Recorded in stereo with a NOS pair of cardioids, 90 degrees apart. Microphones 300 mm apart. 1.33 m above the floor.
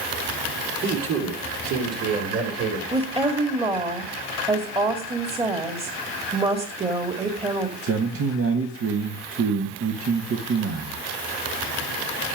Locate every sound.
0.8 s a man speaking: 65° right, 4 m; by 2.8 s 55° right, 5.5 m
2.9 s a woman speaking: 20° right, 2.5 m
7.8 s a man speaking: 50° right, 1.9 m